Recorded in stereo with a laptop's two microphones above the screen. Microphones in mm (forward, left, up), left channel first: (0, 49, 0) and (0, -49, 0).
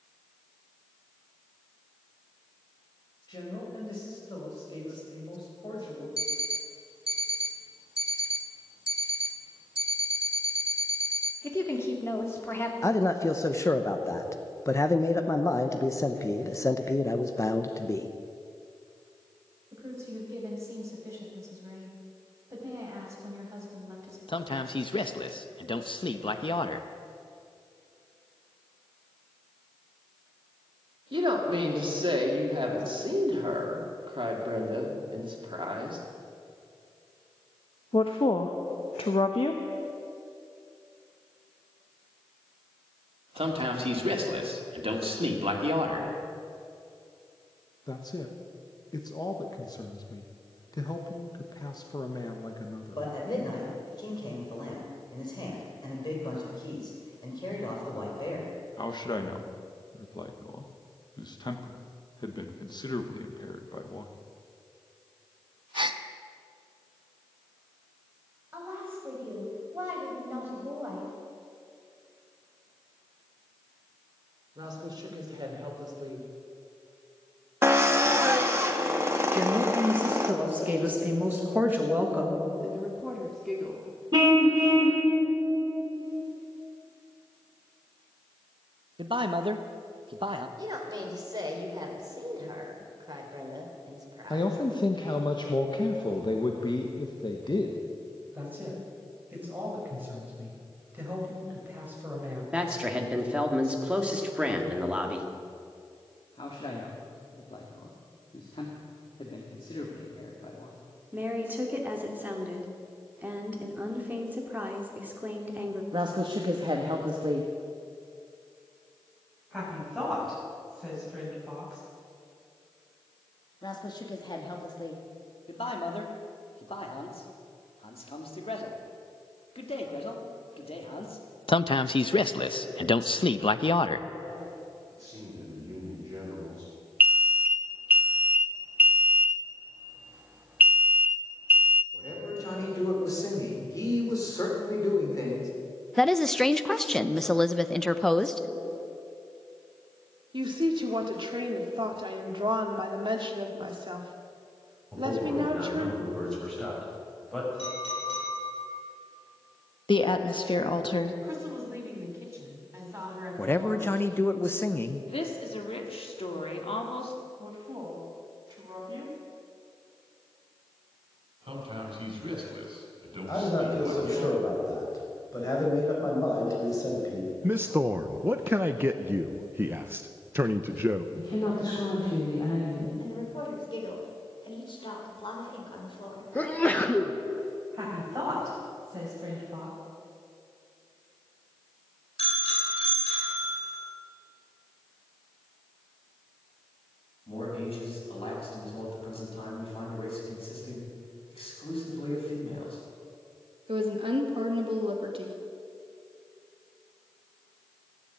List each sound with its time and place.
3.3 s a woman speaking: 50° left (ahead or behind), 5.5 m
6.2 s an alarm clock: 70° right (ahead or behind), 0.9 m
11.4 s a woman speaking: 25° left (ahead or behind), 2.5 m
12.8 s a man speaking: 30° left (ahead or behind), 0.8 m
19.7 s a woman speaking: 30° right (ahead or behind), 5 m
24.3 s a man speaking: 60° left (ahead or behind), 0.7 m
31.1 s a woman speaking: 55° right (ahead or behind), 2.5 m
37.9 s a woman speaking: 65° left (ahead or behind), 0.8 m
43.4 s a man speaking: 75° right (ahead or behind), 1.9 m
47.9 s a man speaking: 45° left (ahead or behind), 1.1 m
53.0 s a man speaking: 50° left (ahead or behind), 3 m
58.8 s a man speaking: 50° left (ahead or behind), 1.1 m
65.8 s a gasp: 55° right (ahead or behind), 0.7 m
68.5 s a woman speaking: 20° right (ahead or behind), 6 m
74.5 s a woman speaking: 45° right (ahead or behind), 3.5 m
77.6 s a drill: 25° right (ahead or behind), 0.8 m
79.3 s a woman speaking: 20° right (ahead or behind), 1.4 m
82.6 s a woman speaking: centre (ahead or behind), 1.9 m
84.1 s a car horn: 45° right (ahead or behind), 4 m
89.0 s a man speaking: 60° right (ahead or behind), 0.9 m
90.6 s a woman speaking: 45° right (ahead or behind), 3 m
94.3 s a man speaking: 50° left (ahead or behind), 1.1 m
98.3 s a man speaking: 20° right (ahead or behind), 5.5 m
102.5 s a man speaking: 15° right (ahead or behind), 2 m
106.4 s a man speaking: 65° left (ahead or behind), 1.6 m
111.1 s a woman speaking: 20° right (ahead or behind), 2.5 m
115.9 s a woman speaking: 50° right (ahead or behind), 1.2 m
119.5 s a woman speaking: centre (ahead or behind), 6 m
123.6 s a woman speaking: 45° left (ahead or behind), 1.8 m
125.5 s a man speaking: 80° left, 2 m
131.5 s a man speaking: 60° left (ahead or behind), 0.5 m
134.9 s a man speaking: 35° right (ahead or behind), 4.5 m
137.0 s an alarm: 15° right (ahead or behind), 0.6 m
141.9 s a man speaking: 35° left (ahead or behind), 4 m
146.0 s a woman speaking: 5° left (ahead or behind), 0.6 m
150.3 s a woman speaking: 55° right (ahead or behind), 1.9 m
154.9 s a man speaking: 5° left (ahead or behind), 7 m
157.6 s a clink: 70° left (ahead or behind), 7 m
159.9 s a woman speaking: 55° left (ahead or behind), 0.9 m
161.2 s a woman speaking: 25° right (ahead or behind), 2.5 m
163.4 s a man speaking: 25° left (ahead or behind), 0.6 m
165.1 s a woman speaking: 80° left, 1.8 m
167.4 s a woman speaking: 40° right (ahead or behind), 6 m
171.5 s a man speaking: 65° right (ahead or behind), 4.5 m
173.3 s a man speaking: 35° left (ahead or behind), 4.5 m
177.4 s a man speaking: 20° right (ahead or behind), 0.6 m
181.2 s a woman speaking: 45° left (ahead or behind), 2.5 m
183.0 s a woman speaking: 55° left (ahead or behind), 3.5 m
186.3 s a sneeze: 15° left (ahead or behind), 0.6 m
187.8 s a woman speaking: 35° right (ahead or behind), 4.5 m
192.2 s a bicycle bell: 90° left, 4.5 m
197.3 s a man speaking: 75° left (ahead or behind), 5.5 m
203.7 s a woman speaking: 65° right (ahead or behind), 1.8 m